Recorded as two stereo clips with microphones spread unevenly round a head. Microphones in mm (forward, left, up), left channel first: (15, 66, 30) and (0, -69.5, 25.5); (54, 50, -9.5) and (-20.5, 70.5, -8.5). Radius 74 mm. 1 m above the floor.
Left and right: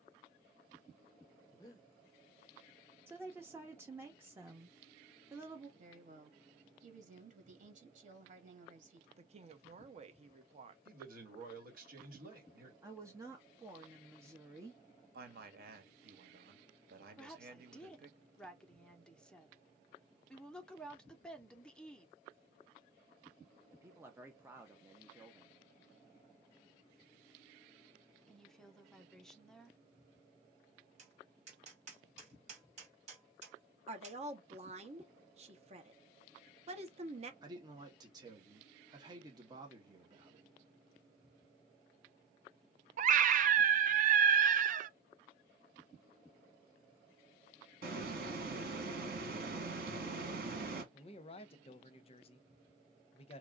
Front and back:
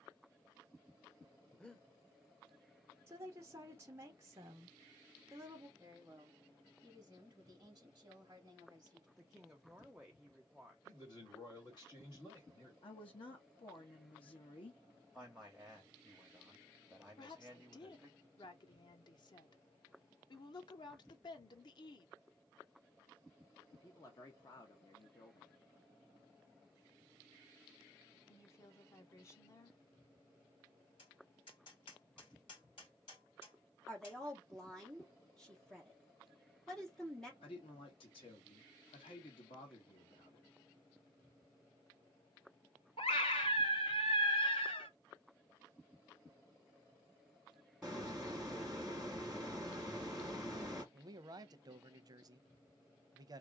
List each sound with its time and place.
1.5 s breathing: 50° left, 0.7 m
3.1 s a woman speaking: 155° right, 0.7 m
5.8 s a woman speaking: 115° right, 1.4 m
9.2 s a woman speaking: 110° right, 0.7 m
10.8 s a man speaking: 75° right, 2 m
12.8 s a woman speaking: 30° right, 0.8 m
15.1 s a man speaking: 110° right, 1.3 m
17.2 s a woman speaking: straight ahead, 0.9 m
23.7 s a man speaking: 35° right, 0.7 m
28.3 s a woman speaking: 5° right, 0.9 m
31.0 s tapping: 60° right, 2.5 m
33.9 s a woman speaking: 100° right, 1.1 m
37.4 s a man speaking: 35° right, 1.0 m
43.0 s a scream: 70° right, 0.5 m
47.8 s a hiss: 110° right, 1.7 m
50.9 s a man speaking: 130° left, 0.5 m